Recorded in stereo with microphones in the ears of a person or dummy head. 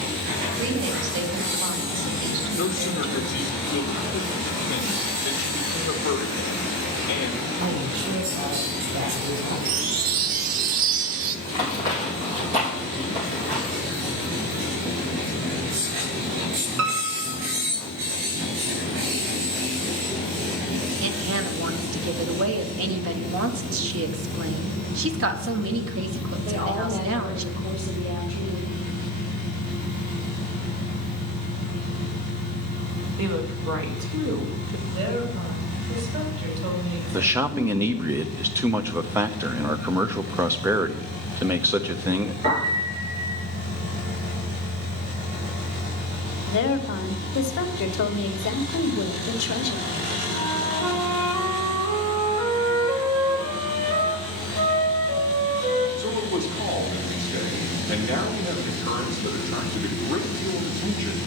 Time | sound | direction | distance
0.6 | a woman speaking | 60° right (ahead or behind) | 2.5 m
2.5 | a man speaking | 55° left (ahead or behind) | 1.0 m
7.6 | a man speaking | 50° right (ahead or behind) | 5 m
9.7 | a chime | 45° right (ahead or behind) | 0.7 m
11.4 | running footsteps | 20° right (ahead or behind) | 2.5 m
16.8 | a piano | 75° right (ahead or behind) | 1.5 m
21.0 | a woman speaking | 55° right (ahead or behind) | 0.8 m
26.4 | a woman speaking | 45° right (ahead or behind) | 2.5 m
33.2 | a woman speaking | 65° right (ahead or behind) | 1.6 m
34.9 | a woman speaking | 65° right (ahead or behind) | 3.5 m
37.1 | a man speaking | 10° right (ahead or behind) | 0.6 m
42.4 | a piano | 35° right (ahead or behind) | 3.5 m
46.5 | a woman speaking | 60° left (ahead or behind) | 1.2 m
50.3 | a flute | 60° right (ahead or behind) | 2.5 m
56.0 | a man speaking | 55° right (ahead or behind) | 2.5 m